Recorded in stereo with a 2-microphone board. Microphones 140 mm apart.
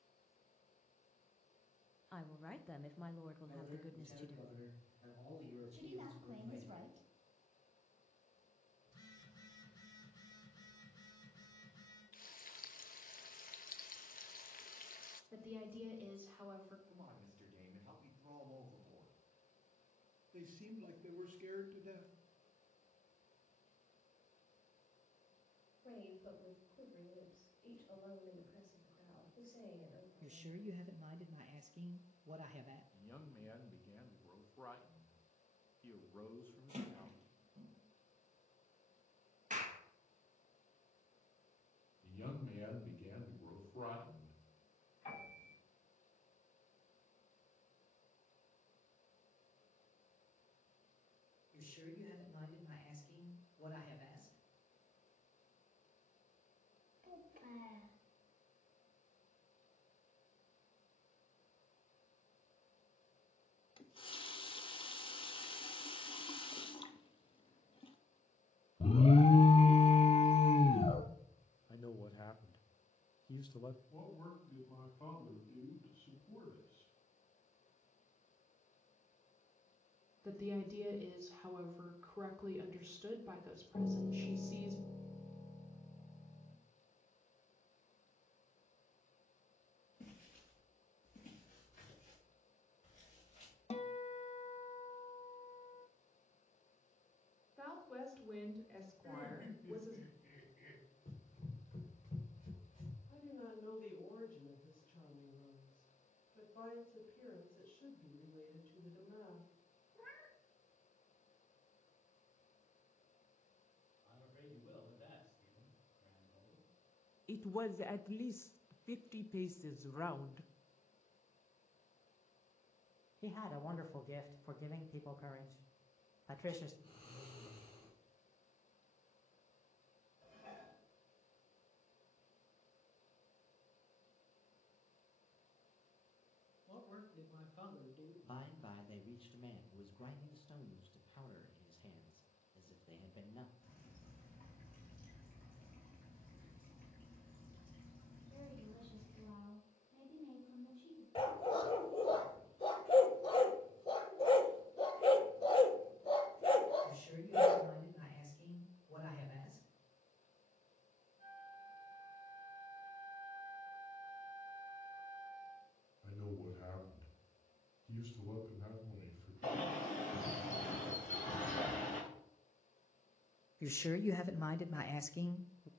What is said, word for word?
I will write them if my lord will have the goodness to do. Mother, that all Should he not Europeans were claim his invited. right? But the idea is, however... Come on, Mister Damon, help me throw them overboard. They seemed like they were scared to death. Brave, but with quivering lips, each alone in the press of the crowd, was saying it over. You're sure you haven't minded my asking what I have at? The young man began to grow frightened. He arose from his couch. The young man began to grow frightened. You're sure you haven't minded my asking what I have asked? Papa. I know what happened. He used to let... What work did my father do to support us? But the idea is, however, correctly understood by those present. She sees... Southwest Wind, Esquire, was a... I do not know the origin of this charming rose, but by its appearance it should be related to the damask. I'm afraid you will with that, Stephen. It was at least fifty paces round. He had a wonderful gift for giving people courage. Patricius. What work did my father do? By and by they reached a man who was grinding stones to powder in his hands, as if they had been nothing. Very delicious pillau. Maybe made from the cheese. You sure you don't mind my asking what I have asked? I know what happened. He used to let them have money for... You're sure you haven't minded my asking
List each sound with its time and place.
2.1 s a woman speaking: 5° left (ahead or behind), 0.7 m
3.4 s a man speaking: 50° left (ahead or behind), 5 m
5.7 s a woman speaking: 55° right (ahead or behind), 1.4 m
8.9 s a phone buzzing: 25° left (ahead or behind), 1.7 m
12.1 s frying: 85° left, 0.5 m
15.3 s a woman speaking: 15° right (ahead or behind), 2.5 m
16.9 s a man speaking: 60° right (ahead or behind), 2 m
20.3 s a man speaking: 75° right (ahead or behind), 1.7 m
25.8 s a woman speaking: 75° left (ahead or behind), 5.5 m
30.2 s a man speaking: 55° right (ahead or behind), 0.6 m
32.9 s a man speaking: 15° left (ahead or behind), 1.1 m
36.7 s a sliding door: 50° right (ahead or behind), 1.4 m
39.5 s a clap: 60° right (ahead or behind), 1.4 m
42.0 s a man speaking: 75° left (ahead or behind), 2.5 m
45.0 s a piano: 60° left (ahead or behind), 4.5 m
51.5 s a man speaking: 80° left, 3 m
57.0 s a child speaking: 80° right, 2.0 m
63.8 s a running tap: 40° left (ahead or behind), 0.7 m
68.8 s an alarm: 45° left (ahead or behind), 0.6 m
71.7 s a man speaking: 30° left (ahead or behind), 0.5 m
73.9 s a man speaking: 30° left (ahead or behind), 2.5 m
80.2 s a woman speaking: 10° right (ahead or behind), 1.2 m
83.7 s a piano: 45° left (ahead or behind), 1.2 m
90.0 s footsteps: 70° left (ahead or behind), 5.5 m; by 93.5 s 55° left (ahead or behind), 5.5 m
93.7 s a guitar: 50° left (ahead or behind), 0.6 m
97.6 s a woman speaking: centre (ahead or behind), 2.5 m
99.0 s laughter: 80° left, 5 m
101.0 s running footsteps: 60° left (ahead or behind), 5.5 m; by 103.0 s 50° left (ahead or behind), 5.5 m
103.1 s a woman speaking: 80° left, 5 m
110.0 s a cat meowing: centre (ahead or behind), 1.8 m
114.0 s a man speaking: 65° left (ahead or behind), 4.5 m
117.3 s a woman speaking: 20° left (ahead or behind), 0.5 m
123.2 s a man speaking: 20° left (ahead or behind), 1.0 m
126.8 s snoring: 40° left (ahead or behind), 4.5 m
130.2 s dishes clattering: 75° left (ahead or behind), 3 m
136.7 s a man speaking: 55° left (ahead or behind), 2 m
138.2 s a man speaking: 40° left (ahead or behind), 1.1 m
143.6 s dripping: 75° left (ahead or behind), 6 m
148.3 s a woman speaking: 45° left (ahead or behind), 5 m
151.2 s a dog barking: 40° left (ahead or behind), 1.0 m
156.8 s a man speaking: 75° left (ahead or behind), 5.5 m
161.2 s a flute: 75° left (ahead or behind), 3.5 m
166.0 s a man speaking: 40° left (ahead or behind), 3 m
169.4 s a bird: 65° left (ahead or behind), 3.5 m
173.6 s a man speaking: 20° left (ahead or behind), 0.5 m